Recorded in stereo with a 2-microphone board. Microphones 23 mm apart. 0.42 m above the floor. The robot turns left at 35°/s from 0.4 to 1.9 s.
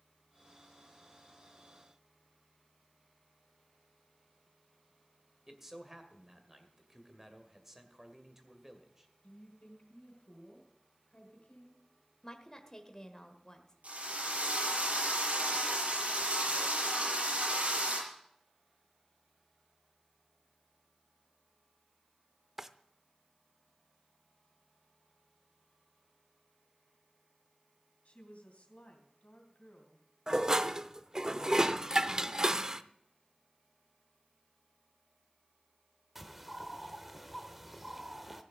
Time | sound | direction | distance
5.5 | a man speaking | 15° right (ahead or behind) | 2.0 m
9.2 | a woman speaking | 65° left (ahead or behind) | 4 m
12.2 | a woman speaking | 25° left (ahead or behind) | 1.4 m
13.8 | a drill | 75° right (ahead or behind) | 7.5 m
22.6 | a drawer | 15° right (ahead or behind) | 0.6 m
28.1 | a woman speaking | 70° left (ahead or behind) | 3 m
30.3 | dishes clattering | 25° right (ahead or behind) | 0.5 m
36.1 | a bird | 10° right (ahead or behind) | 1.0 m